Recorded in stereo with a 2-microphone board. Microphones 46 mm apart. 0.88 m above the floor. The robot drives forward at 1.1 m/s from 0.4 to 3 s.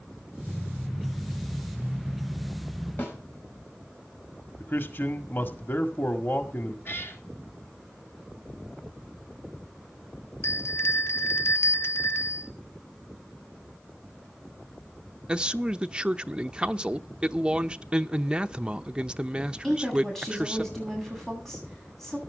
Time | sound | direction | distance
3.0 | a snare drum | 50° left (ahead or behind) | 6 m
4.6 | a man speaking | 50° left (ahead or behind) | 1.7 m
6.8 | a cat meowing | 55° left (ahead or behind) | 1.7 m
10.4 | a bell | 70° left (ahead or behind) | 0.9 m
15.3 | a man speaking | 20° right (ahead or behind) | 0.6 m
19.6 | a woman speaking | 5° left (ahead or behind) | 8.5 m